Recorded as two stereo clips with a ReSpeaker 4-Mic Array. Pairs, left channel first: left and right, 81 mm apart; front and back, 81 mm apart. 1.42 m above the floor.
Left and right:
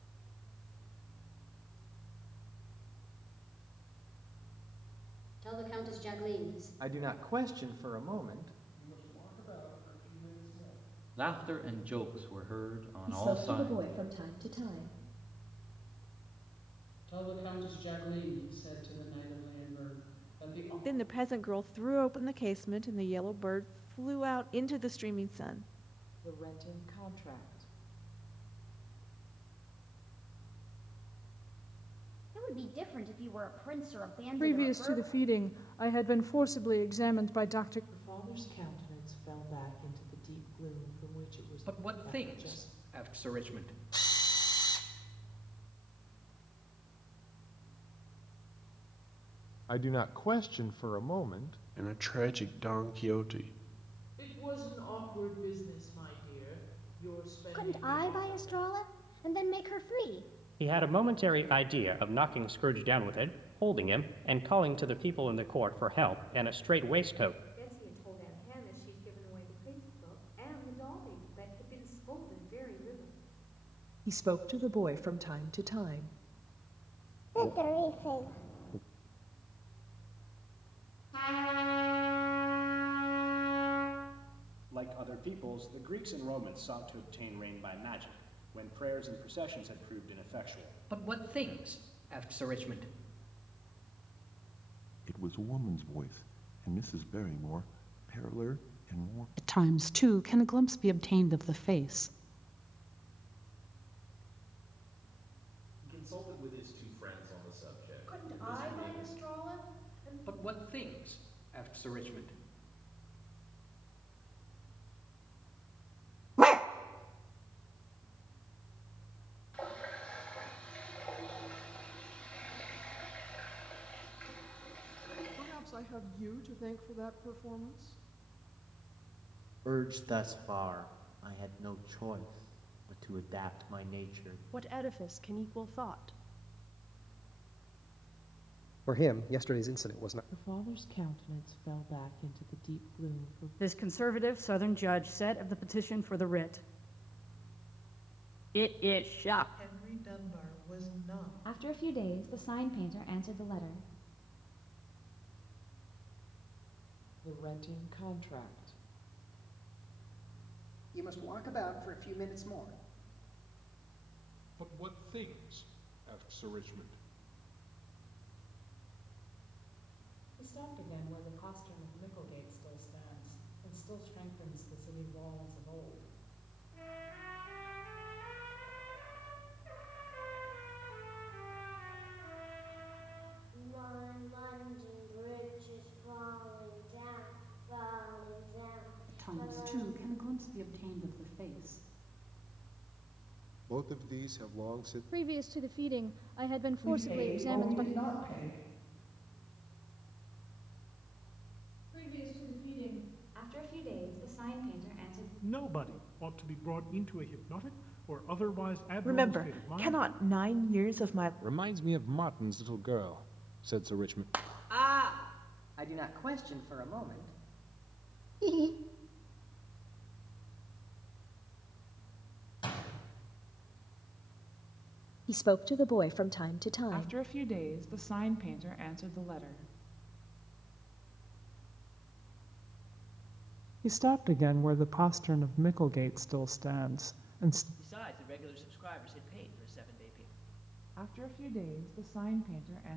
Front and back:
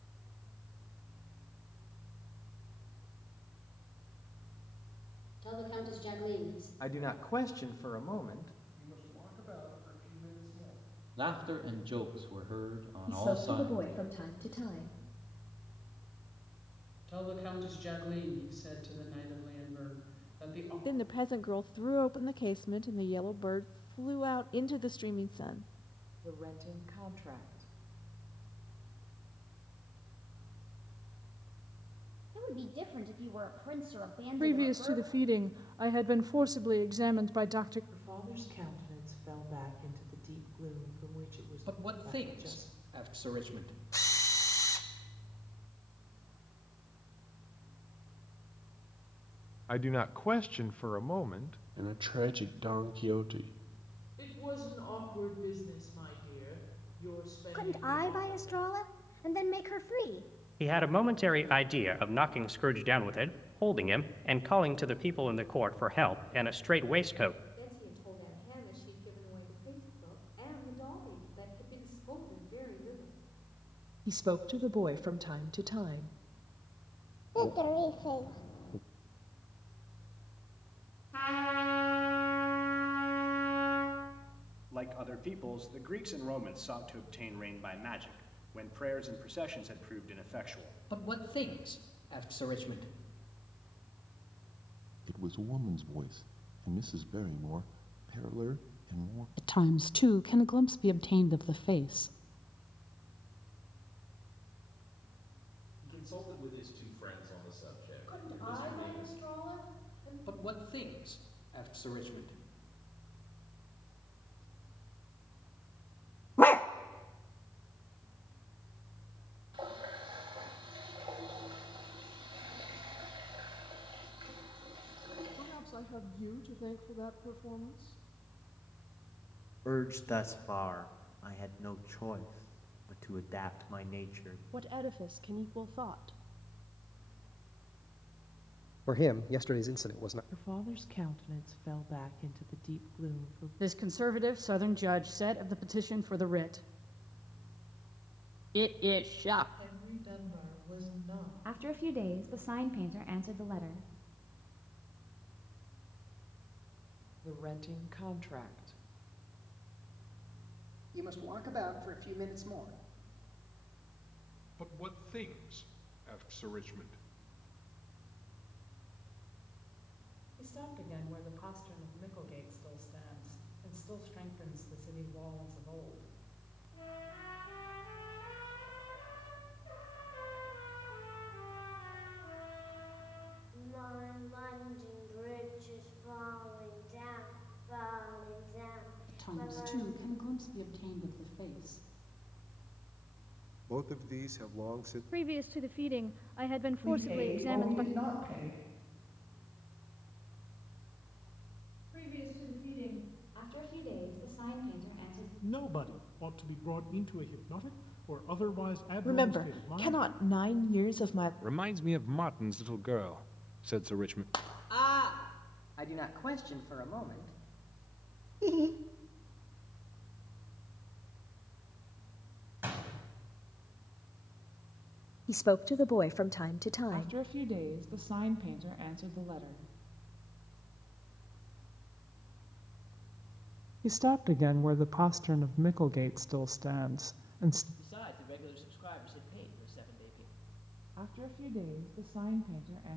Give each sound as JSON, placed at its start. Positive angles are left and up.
{"t": 5.4, "sound": "a woman speaking", "azimuth_deg": 5, "distance_m": 5.0}
{"t": 6.8, "sound": "a man speaking", "azimuth_deg": -50, "distance_m": 2.0}
{"t": 8.8, "sound": "a man speaking", "azimuth_deg": 85, "distance_m": 6.5}
{"t": 11.2, "sound": "a man speaking", "azimuth_deg": -165, "distance_m": 2.5}
{"t": 13.1, "sound": "a woman speaking", "azimuth_deg": -65, "distance_m": 2.5}
{"t": 17.1, "sound": "a woman speaking", "azimuth_deg": 90, "distance_m": 8.0}
{"t": 20.9, "sound": "a woman speaking", "azimuth_deg": 5, "distance_m": 0.5}
{"t": 26.2, "sound": "a woman speaking", "azimuth_deg": 125, "distance_m": 3.0}
{"t": 32.4, "sound": "a woman speaking", "azimuth_deg": -170, "distance_m": 1.6}
{"t": 34.4, "sound": "a woman speaking", "azimuth_deg": 140, "distance_m": 0.7}
{"t": 37.9, "sound": "a woman speaking", "azimuth_deg": 120, "distance_m": 4.5}
{"t": 41.7, "sound": "a man speaking", "azimuth_deg": -165, "distance_m": 2.5}
{"t": 43.9, "sound": "a drill", "azimuth_deg": 50, "distance_m": 1.5}
{"t": 49.7, "sound": "a man speaking", "azimuth_deg": 75, "distance_m": 0.5}
{"t": 51.8, "sound": "a man speaking", "azimuth_deg": 180, "distance_m": 1.2}
{"t": 54.2, "sound": "a woman speaking", "azimuth_deg": 45, "distance_m": 4.5}
{"t": 57.5, "sound": "a woman speaking", "azimuth_deg": 55, "distance_m": 1.2}
{"t": 60.6, "sound": "a man speaking", "azimuth_deg": -95, "distance_m": 1.0}
{"t": 67.6, "sound": "a woman speaking", "azimuth_deg": 30, "distance_m": 5.0}
{"t": 74.1, "sound": "a woman speaking", "azimuth_deg": -145, "distance_m": 1.3}
{"t": 77.3, "sound": "a child speaking", "azimuth_deg": 25, "distance_m": 0.6}
{"t": 81.1, "sound": "a trumpet", "azimuth_deg": 70, "distance_m": 7.0}
{"t": 84.7, "sound": "a man speaking", "azimuth_deg": -100, "distance_m": 2.5}
{"t": 90.9, "sound": "a man speaking", "azimuth_deg": -15, "distance_m": 3.0}
{"t": 95.1, "sound": "a man speaking", "azimuth_deg": 155, "distance_m": 0.8}
{"t": 99.4, "sound": "a woman speaking", "azimuth_deg": 5, "distance_m": 0.6}
{"t": 105.8, "sound": "a man speaking", "azimuth_deg": -30, "distance_m": 5.0}
{"t": 108.1, "sound": "a woman speaking", "azimuth_deg": 0, "distance_m": 8.0}
{"t": 110.3, "sound": "a man speaking", "azimuth_deg": 15, "distance_m": 3.5}
{"t": 116.4, "sound": "a dog barking", "azimuth_deg": -20, "distance_m": 0.8}
{"t": 119.5, "sound": "a running tap", "azimuth_deg": 165, "distance_m": 1.8}
{"t": 125.4, "sound": "a woman speaking", "azimuth_deg": 0, "distance_m": 1.9}
{"t": 129.7, "sound": "a man speaking", "azimuth_deg": -60, "distance_m": 1.8}
{"t": 134.5, "sound": "a woman speaking", "azimuth_deg": -175, "distance_m": 0.7}
{"t": 138.9, "sound": "a man speaking", "azimuth_deg": 45, "distance_m": 0.6}
{"t": 140.3, "sound": "a woman speaking", "azimuth_deg": 75, "distance_m": 0.8}
{"t": 143.6, "sound": "a woman speaking", "azimuth_deg": 145, "distance_m": 0.7}
{"t": 149.6, "sound": "a woman speaking", "azimuth_deg": 170, "distance_m": 4.5}
{"t": 151.4, "sound": "a woman speaking", "azimuth_deg": 115, "distance_m": 1.3}
{"t": 157.2, "sound": "a woman speaking", "azimuth_deg": 85, "distance_m": 1.9}
{"t": 160.9, "sound": "a man speaking", "azimuth_deg": 135, "distance_m": 3.0}
{"t": 164.6, "sound": "a man speaking", "azimuth_deg": -80, "distance_m": 2.5}
{"t": 170.4, "sound": "a woman speaking", "azimuth_deg": 80, "distance_m": 5.5}
{"t": 176.7, "sound": "a trumpet", "azimuth_deg": 15, "distance_m": 7.5}
{"t": 183.5, "sound": "singing", "azimuth_deg": -90, "distance_m": 6.5}
{"t": 189.1, "sound": "a woman speaking", "azimuth_deg": -25, "distance_m": 3.5}
{"t": 193.7, "sound": "a man speaking", "azimuth_deg": -125, "distance_m": 1.0}
{"t": 195.1, "sound": "a woman speaking", "azimuth_deg": -115, "distance_m": 0.5}
{"t": 196.8, "sound": "a woman speaking", "azimuth_deg": 105, "distance_m": 7.0}
{"t": 201.9, "sound": "a woman speaking", "azimuth_deg": 60, "distance_m": 9.0}
{"t": 203.3, "sound": "a woman speaking", "azimuth_deg": -10, "distance_m": 7.0}
{"t": 205.4, "sound": "a man speaking", "azimuth_deg": 15, "distance_m": 1.3}
{"t": 209.1, "sound": "a woman speaking", "azimuth_deg": -20, "distance_m": 1.0}
{"t": 211.4, "sound": "a man speaking", "azimuth_deg": -105, "distance_m": 0.5}
{"t": 214.3, "sound": "a scream", "azimuth_deg": -20, "distance_m": 2.5}
{"t": 215.8, "sound": "a man speaking", "azimuth_deg": -45, "distance_m": 2.5}
{"t": 218.4, "sound": "laughter", "azimuth_deg": -125, "distance_m": 1.1}
{"t": 222.6, "sound": "a door slam", "azimuth_deg": 115, "distance_m": 6.5}
{"t": 225.3, "sound": "a woman speaking", "azimuth_deg": 50, "distance_m": 0.5}
{"t": 226.9, "sound": "a woman speaking", "azimuth_deg": 175, "distance_m": 1.8}
{"t": 233.8, "sound": "a woman speaking", "azimuth_deg": -135, "distance_m": 0.5}
{"t": 237.8, "sound": "a man speaking", "azimuth_deg": 0, "distance_m": 3.0}
{"t": 241.0, "sound": "a woman speaking", "azimuth_deg": 180, "distance_m": 1.4}